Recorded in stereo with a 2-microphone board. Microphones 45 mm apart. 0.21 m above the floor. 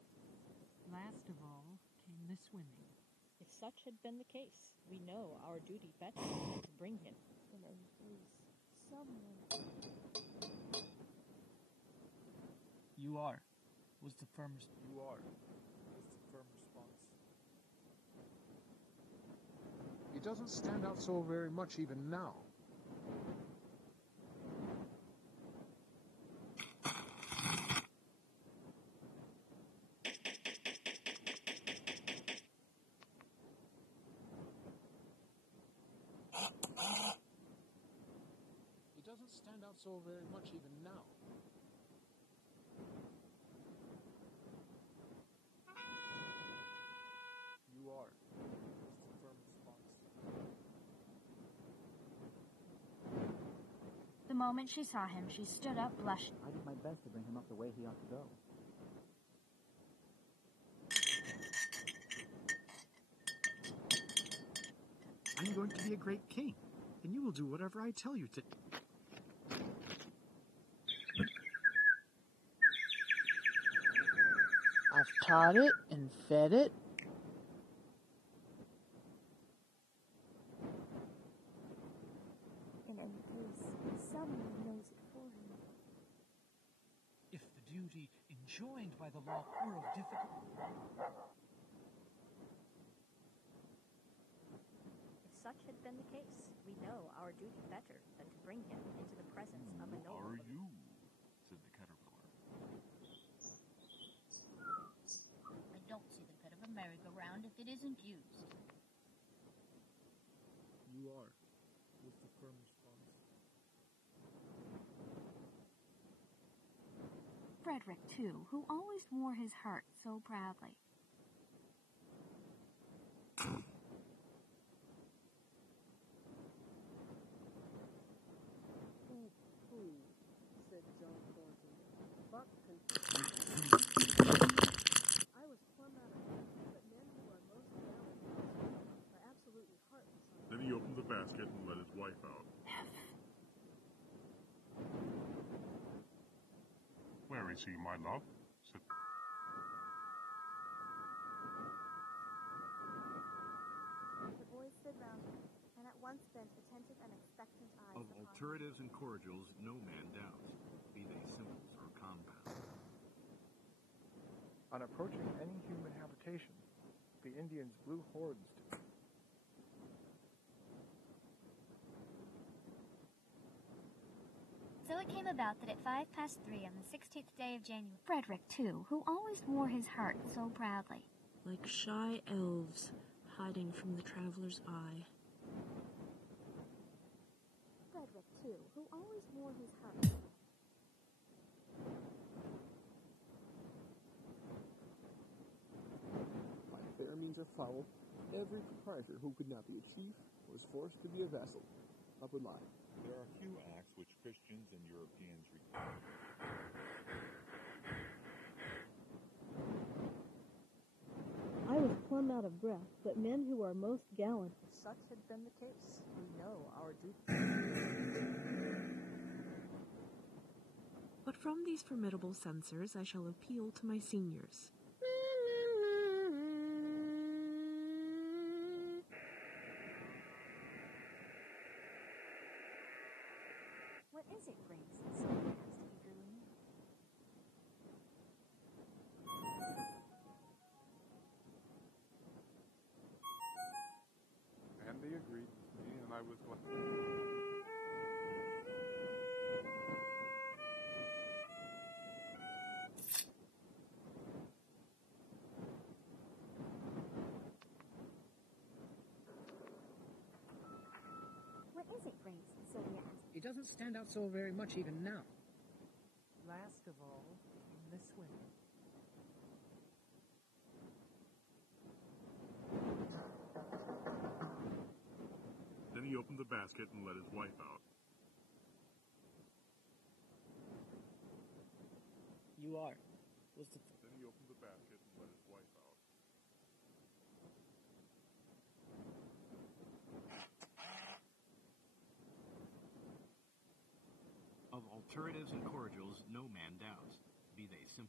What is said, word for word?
Last of all came the swimming. If such had been the case, we know our duty fetched to bring him. There is someone. You are, was the firm response. You are, was the firm response. He doesn't stand out so very much even now. He doesn't stand out so very much even now. You are, was the firm response. The moment she saw him, she stood up, blushing. I did my best to bring him up the way he ought to go. I'm going to be a great king, and you will do whatever I tell you to. I've taught it and fed it. And in case someone knows it for him. If the duty enjoined by the law were of difficult. If such had been the case, we know our duty better than to bring him into the presence Who of a noble. Who are you? Said the caterpillar. I don't see the good of a merry-go-round if it isn't used. You are, was the firm response. Frederick, too, who always wore his heart so proudly. Who, who, said John Thornton, Buck confessed. I was plumb out of it, but men who are most gallant are absolutely heartless. Then he opened the basket and let his wife out. Where is he, my love? Said the boys stood round him, and at once bent attentive and expectant eyes of upon alteratives him. And cordials no man doubts, be they symbols or compounds. On approaching any human habitation, the Indians blew horns to it. So it came about that at five past three on the sixteenth day of January, Frederick, too, who always wore his heart so proudly. Like shy elves hiding from the traveler's eye. Frederick, too, who always wore his heart. By fair means or foul, every proprietor who could not be a chief was forced to be a vassal. Up would lie. There are few acts which Christians and Europeans require. I was plumb out of breath, but men who are most gallant. If such had been the case, we know our duty. But from these formidable censors I shall appeal to my seniors. What is it, Grace? Someone asked eagerly. And they agreed with me, and I was glad. What is it, Grace? Sylvia asked. It doesn't stand out so very much even now. Last of all came the swimming. Then he opened the basket and let his wife out. You are. Was the then he opened the basket and let his wife out. Of alternatives and cordials no man doubts, be they simple.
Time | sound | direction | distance
0.9 | a woman speaking | 25° right (ahead or behind) | ?
3.4 | a woman speaking | 50° right (ahead or behind) | ?
6.2 | breathing | 40° right (ahead or behind) | ?
7.5 | a woman speaking | 80° right | ?
9.5 | a bell | 35° right (ahead or behind) | ?
13.0 | a man speaking | 20° left (ahead or behind) | ?
14.8 | a man speaking | 10° left (ahead or behind) | ?
20.1 | a man speaking | 15° left (ahead or behind) | ?
26.6 | crumpling | 40° left (ahead or behind) | ?
30.0 | a gunshot | 20° right (ahead or behind) | ?
36.3 | a camera shutter | 55° left (ahead or behind) | ?
39.0 | a man speaking | 10° left (ahead or behind) | ?
45.7 | a trumpet | 45° right (ahead or behind) | ?
47.7 | a man speaking | 50° right (ahead or behind) | ?
54.3 | a woman speaking | 35° left (ahead or behind) | ?
56.4 | a man speaking | 45° left (ahead or behind) | ?
60.9 | a clink | centre (ahead or behind) | ?
65.4 | a man speaking | 10° right (ahead or behind) | ?
68.5 | scissors | 35° right (ahead or behind) | ?
70.9 | a bird | 15° left (ahead or behind) | ?
74.9 | a woman speaking | 15° right (ahead or behind) | ?
77.0 | a finger snap | 75° right (ahead or behind) | ?
82.9 | a woman speaking | 80° left | ?
87.3 | a man speaking | 20° right (ahead or behind) | ?
89.3 | a dog barking | 50° right (ahead or behind) | ?
95.2 | a woman speaking | centre (ahead or behind) | ?
99.5 | a man speaking | 30° right (ahead or behind) | ?
103.0 | a bird | 40° right (ahead or behind) | ?
105.7 | a woman speaking | 30° left (ahead or behind) | ?
110.9 | a man speaking | 55° right (ahead or behind) | ?
117.6 | a woman speaking | 40° left (ahead or behind) | ?
123.4 | a gunshot | 55° left (ahead or behind) | ?
129.1 | a woman speaking | 80° left | ?
132.9 | chewing | 15° right (ahead or behind) | ?
135.3 | a woman speaking | 80° left | ?
140.5 | a man speaking | 55° left (ahead or behind) | ?
142.7 | whispering | 35° left (ahead or behind) | ?
147.3 | a man speaking | 25° left (ahead or behind) | ?
148.9 | an alarm | 75° left (ahead or behind) | ?
154.4 | a woman speaking | 55° left (ahead or behind) | ?
157.9 | a man speaking | 50° right (ahead or behind) | ?
162.5 | an explosion | 5° right (ahead or behind) | ?
164.7 | a man speaking | 35° left (ahead or behind) | ?
168.7 | a door slam | 80° left | ?
174.8 | a woman speaking | centre (ahead or behind) | ?
178.1 | a woman speaking | 30° left (ahead or behind) | ?
181.4 | a woman speaking | 20° left (ahead or behind) | ?
187.9 | a woman speaking | 60° left (ahead or behind) | ?
190.0 | a thud | 35° right (ahead or behind) | ?
196.7 | a man speaking | 75° right (ahead or behind) | ?
203.0 | a man speaking | 55° right (ahead or behind) | ?
205.7 | breathing | 45° left (ahead or behind) | ?
211.7 | a woman speaking | 45° right (ahead or behind) | ?
214.6 | a woman speaking | 75° left (ahead or behind) | ?
217.3 | knocking | 65° left (ahead or behind) | ?
221.3 | a woman speaking | 10° right (ahead or behind) | ?
225.0 | singing | 65° right (ahead or behind) | ?
229.1 | a buzzer | 45° right (ahead or behind) | ?
234.1 | a woman speaking | 50° right (ahead or behind) | ?
239.3 | a ringtone | 50° right (ahead or behind) | ?
244.8 | a man speaking | 35° left (ahead or behind) | ?
246.7 | a violin | 75° left (ahead or behind) | ?
253.0 | keys jangling | 30° right (ahead or behind) | ?
259.3 | a sliding door | 65° left (ahead or behind) | ?
261.7 | a woman speaking | 55° right (ahead or behind) | ?
263.3 | a man speaking | 35° left (ahead or behind) | ?
266.4 | a woman speaking | 50° right (ahead or behind) | ?
273.1 | knocking | 60° right (ahead or behind) | ?
275.9 | a man speaking | 55° right (ahead or behind) | ?
282.6 | a man speaking | 40° left (ahead or behind) | ?
284.0 | a man speaking | centre (ahead or behind) | ?
290.3 | a camera shutter | 45° right (ahead or behind) | ?
294.7 | a man speaking | 35° right (ahead or behind) | ?